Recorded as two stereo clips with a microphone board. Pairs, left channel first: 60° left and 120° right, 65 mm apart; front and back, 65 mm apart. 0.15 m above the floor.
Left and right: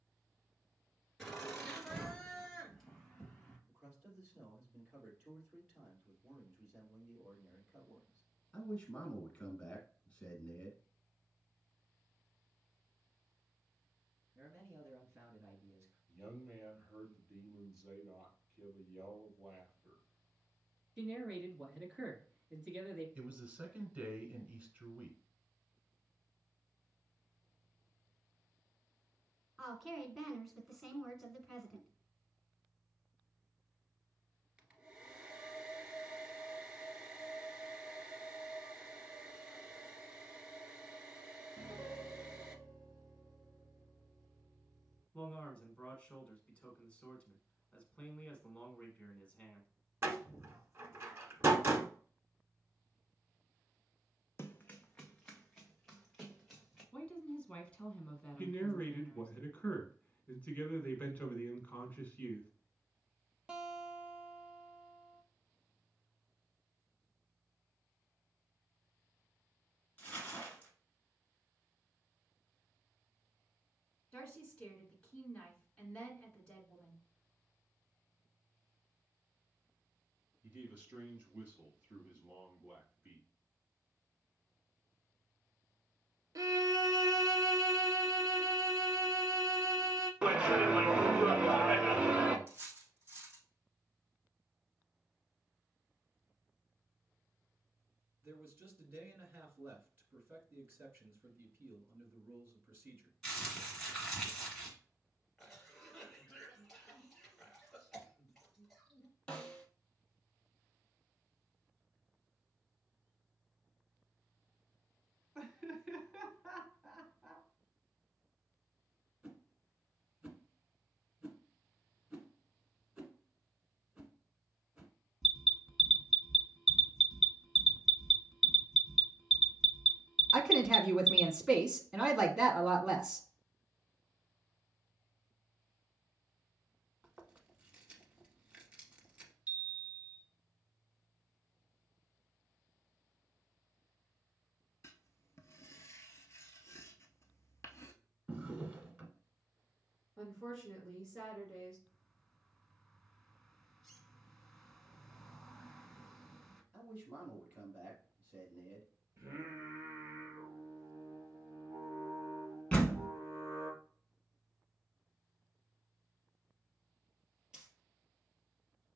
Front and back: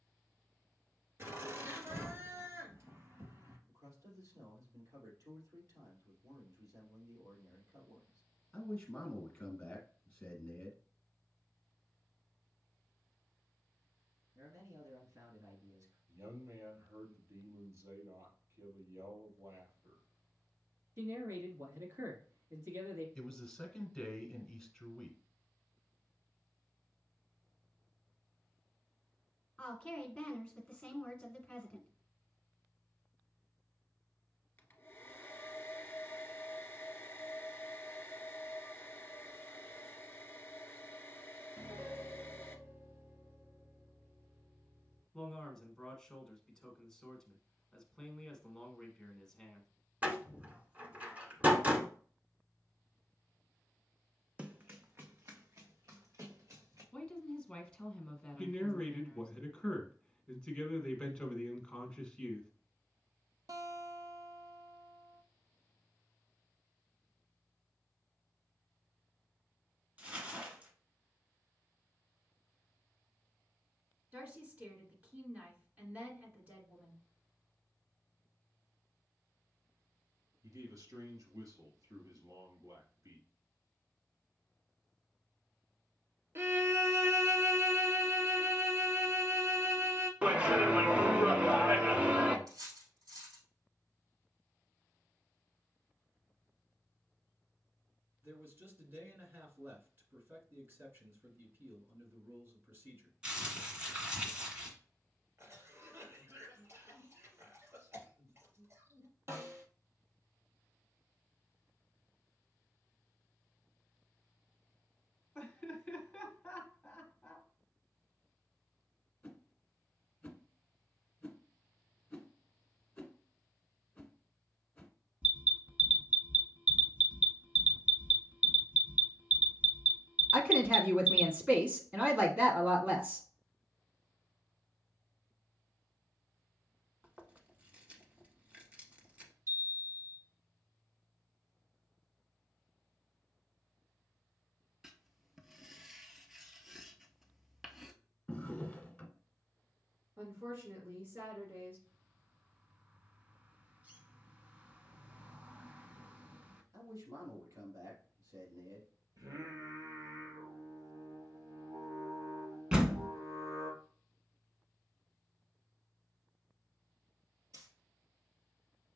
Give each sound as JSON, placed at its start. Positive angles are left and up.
{"t": 1.2, "sound": "laughter", "azimuth_deg": 145, "distance_m": 1.9}
{"t": 3.7, "sound": "a man speaking", "azimuth_deg": 165, "distance_m": 3.0}
{"t": 8.5, "sound": "a man speaking", "azimuth_deg": 30, "distance_m": 1.1}
{"t": 14.3, "sound": "a man speaking", "azimuth_deg": -170, "distance_m": 3.0}
{"t": 16.1, "sound": "a man speaking", "azimuth_deg": 155, "distance_m": 3.0}
{"t": 21.0, "sound": "a man speaking", "azimuth_deg": 160, "distance_m": 1.9}
{"t": 23.1, "sound": "a man speaking", "azimuth_deg": -75, "distance_m": 1.3}
{"t": 29.6, "sound": "a woman speaking", "azimuth_deg": -40, "distance_m": 1.6}
{"t": 34.6, "sound": "a hair dryer", "azimuth_deg": -55, "distance_m": 0.9}
{"t": 41.6, "sound": "a piano", "azimuth_deg": -135, "distance_m": 1.2}
{"t": 45.1, "sound": "a man speaking", "azimuth_deg": 60, "distance_m": 1.0}
{"t": 50.0, "sound": "a door slam", "azimuth_deg": -135, "distance_m": 1.2}
{"t": 54.4, "sound": "running footsteps", "azimuth_deg": 110, "distance_m": 0.5}
{"t": 56.9, "sound": "a woman speaking", "azimuth_deg": 35, "distance_m": 1.1}
{"t": 58.4, "sound": "a man speaking", "azimuth_deg": 55, "distance_m": 1.1}
{"t": 63.5, "sound": "a guitar", "azimuth_deg": 165, "distance_m": 0.6}
{"t": 70.0, "sound": "crumpling", "azimuth_deg": 120, "distance_m": 2.0}
{"t": 74.1, "sound": "a woman speaking", "azimuth_deg": 130, "distance_m": 2.0}
{"t": 80.4, "sound": "a man speaking", "azimuth_deg": 180, "distance_m": 2.5}
{"t": 86.3, "sound": "a violin", "azimuth_deg": -130, "distance_m": 0.6}
{"t": 90.2, "sound": "a clap", "azimuth_deg": -160, "distance_m": 0.8}
{"t": 92.5, "sound": "cutlery clinking", "azimuth_deg": 180, "distance_m": 3.5}
{"t": 98.2, "sound": "a man speaking", "azimuth_deg": -155, "distance_m": 1.8}
{"t": 103.2, "sound": "crumpling", "azimuth_deg": 130, "distance_m": 1.8}
{"t": 105.4, "sound": "a cough", "azimuth_deg": 150, "distance_m": 2.5}
{"t": 109.3, "sound": "a snare drum", "azimuth_deg": 135, "distance_m": 1.1}
{"t": 115.3, "sound": "laughter", "azimuth_deg": -55, "distance_m": 1.4}
{"t": 119.2, "sound": "a whoosh", "azimuth_deg": -55, "distance_m": 1.2}
{"t": 125.2, "sound": "an alarm", "azimuth_deg": 150, "distance_m": 0.8}
{"t": 130.3, "sound": "a woman speaking", "azimuth_deg": 175, "distance_m": 1.1}
{"t": 137.0, "sound": "chewing", "azimuth_deg": -165, "distance_m": 1.0}
{"t": 139.5, "sound": "a chime", "azimuth_deg": 170, "distance_m": 1.9}
{"t": 144.8, "sound": "writing", "azimuth_deg": 100, "distance_m": 0.7}
{"t": 148.3, "sound": "a drawer", "azimuth_deg": -60, "distance_m": 1.1}
{"t": 150.2, "sound": "a woman speaking", "azimuth_deg": 140, "distance_m": 2.5}
{"t": 151.9, "sound": "a bird", "azimuth_deg": 140, "distance_m": 0.7}
{"t": 156.7, "sound": "a man speaking", "azimuth_deg": 175, "distance_m": 3.5}
{"t": 159.2, "sound": "singing", "azimuth_deg": -165, "distance_m": 1.3}
{"t": 162.7, "sound": "a door slam", "azimuth_deg": 120, "distance_m": 0.8}
{"t": 167.5, "sound": "a dropped coin", "azimuth_deg": 160, "distance_m": 1.6}